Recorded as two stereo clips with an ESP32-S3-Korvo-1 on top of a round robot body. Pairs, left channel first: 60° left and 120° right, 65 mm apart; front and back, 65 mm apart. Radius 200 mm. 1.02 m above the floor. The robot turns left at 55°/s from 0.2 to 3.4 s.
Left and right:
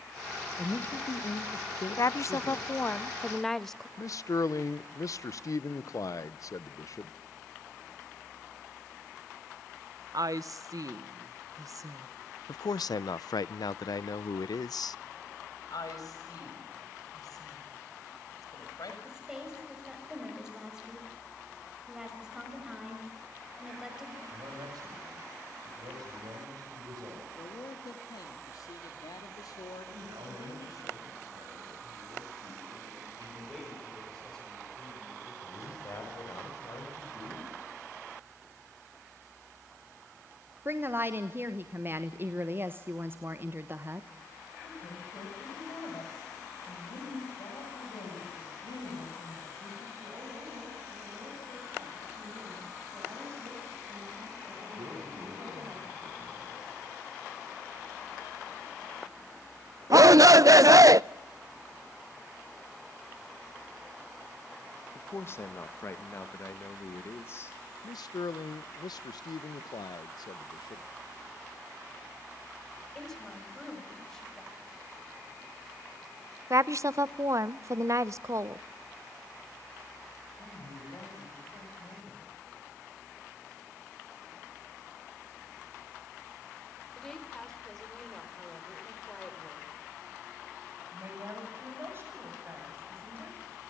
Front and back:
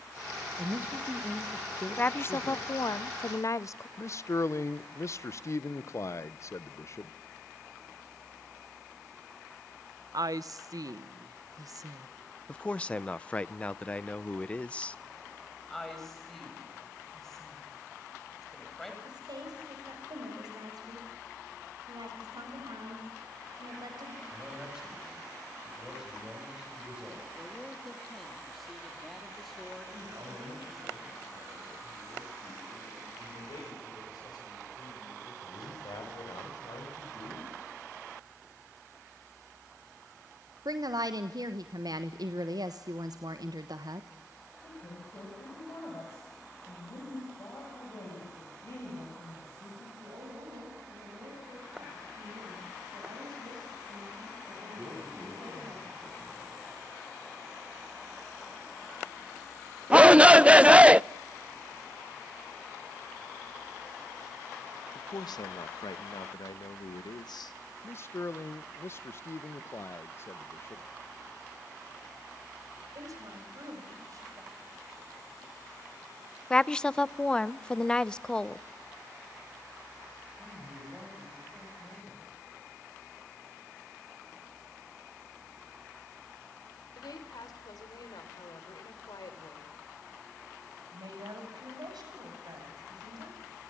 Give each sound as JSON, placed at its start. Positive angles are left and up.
{"t": 0.6, "sound": "a woman speaking", "azimuth_deg": 135, "distance_m": 1.6}
{"t": 2.0, "sound": "a woman speaking", "azimuth_deg": 55, "distance_m": 0.9}
{"t": 4.0, "sound": "a man speaking", "azimuth_deg": 35, "distance_m": 1.0}
{"t": 10.1, "sound": "a woman speaking", "azimuth_deg": -150, "distance_m": 0.8}
{"t": 12.5, "sound": "a man speaking", "azimuth_deg": 70, "distance_m": 0.6}
{"t": 15.7, "sound": "a woman speaking", "azimuth_deg": 85, "distance_m": 7.5}
{"t": 19.0, "sound": "a woman speaking", "azimuth_deg": 160, "distance_m": 5.5}
{"t": 24.3, "sound": "a man speaking", "azimuth_deg": -105, "distance_m": 7.0}
{"t": 27.4, "sound": "a man speaking", "azimuth_deg": 90, "distance_m": 2.0}
{"t": 29.9, "sound": "a man speaking", "azimuth_deg": -135, "distance_m": 9.5}
{"t": 33.3, "sound": "a man speaking", "azimuth_deg": -25, "distance_m": 7.0}
{"t": 35.4, "sound": "a man speaking", "azimuth_deg": 20, "distance_m": 5.0}
{"t": 40.6, "sound": "a woman speaking", "azimuth_deg": -175, "distance_m": 1.4}
{"t": 44.6, "sound": "a woman speaking", "azimuth_deg": 50, "distance_m": 8.5}
{"t": 50.0, "sound": "a woman speaking", "azimuth_deg": -160, "distance_m": 7.5}
{"t": 54.8, "sound": "a man speaking", "azimuth_deg": -120, "distance_m": 9.0}
{"t": 59.9, "sound": "a shout", "azimuth_deg": -110, "distance_m": 0.6}
{"t": 65.0, "sound": "a man speaking", "azimuth_deg": 10, "distance_m": 1.1}
{"t": 67.8, "sound": "a man speaking", "azimuth_deg": 50, "distance_m": 0.7}
{"t": 73.0, "sound": "a woman speaking", "azimuth_deg": 145, "distance_m": 6.0}
{"t": 76.5, "sound": "a woman speaking", "azimuth_deg": -80, "distance_m": 0.7}
{"t": 80.4, "sound": "a man speaking", "azimuth_deg": 100, "distance_m": 9.0}
{"t": 87.0, "sound": "a woman speaking", "azimuth_deg": -25, "distance_m": 4.0}
{"t": 90.9, "sound": "a woman speaking", "azimuth_deg": -175, "distance_m": 8.0}